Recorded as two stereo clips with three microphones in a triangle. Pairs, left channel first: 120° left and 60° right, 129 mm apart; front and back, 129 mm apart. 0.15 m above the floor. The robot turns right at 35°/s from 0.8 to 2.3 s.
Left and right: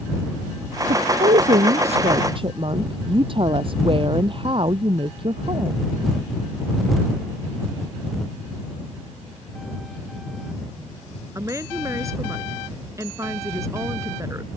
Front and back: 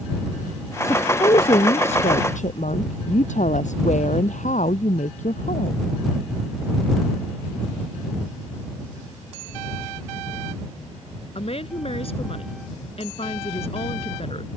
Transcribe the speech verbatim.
Supposing, striped chipmunk, you tell us where and how you make your home. A man who marries for money and finds it is all in Confederate.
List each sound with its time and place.
0.8 s a woman speaking: 65° right; by 5.8 s 15° right
11.3 s a woman speaking: straight ahead